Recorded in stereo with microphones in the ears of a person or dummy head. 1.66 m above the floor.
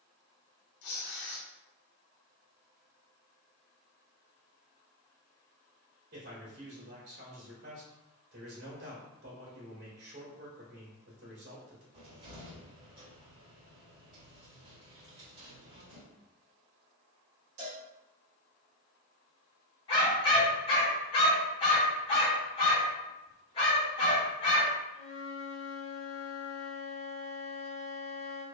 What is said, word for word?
If I refuse the Black Shaman's request, there is no doubt but what he will make short work of me, with the result that the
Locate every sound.
0.8 s tearing paper: 65° left (ahead or behind), 0.8 m
6.1 s a man speaking: 55° right (ahead or behind), 1.6 m
11.9 s a cupboard door: 35° right (ahead or behind), 1.6 m
17.6 s a cowbell: 50° right (ahead or behind), 1.5 m
19.9 s a dog barking: 25° left (ahead or behind), 1.8 m
24.9 s a flute: 30° left (ahead or behind), 0.6 m